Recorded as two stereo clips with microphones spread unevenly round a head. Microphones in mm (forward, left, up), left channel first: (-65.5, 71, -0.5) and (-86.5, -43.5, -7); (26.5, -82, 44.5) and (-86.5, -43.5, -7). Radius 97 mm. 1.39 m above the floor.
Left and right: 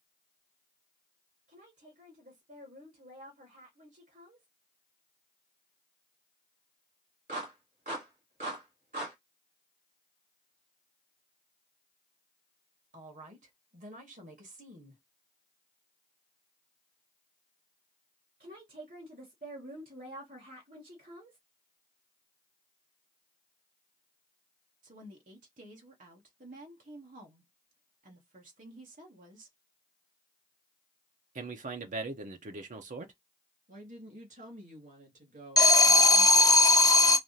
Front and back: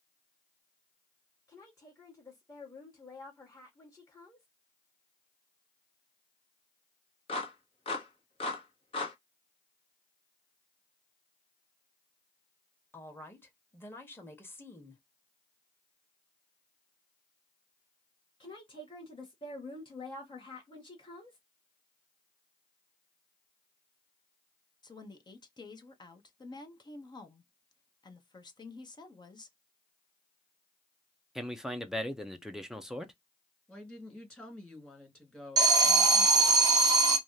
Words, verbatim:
Can I take her into the spare room to lay off her hat when she comes? All right, then I shall make a scene. Can I take her into the spare room to lay off her hat when she comes? So when the eight days were out, the man came home, and the first thing he said was, Can we find it better than the traditional sort? Why didn't you tell me you wanted to go?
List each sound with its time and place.
1.5 s a woman speaking: 90° right, 1.4 m
7.3 s a clap: 55° right, 1.4 m
12.9 s a woman speaking: 95° right, 1.4 m
18.4 s a woman speaking: 65° right, 1.1 m
24.8 s a woman speaking: 80° right, 0.8 m
31.4 s a man speaking: 110° right, 0.5 m
33.7 s a woman speaking: 100° right, 1.9 m
35.6 s an alarm: 135° left, 0.7 m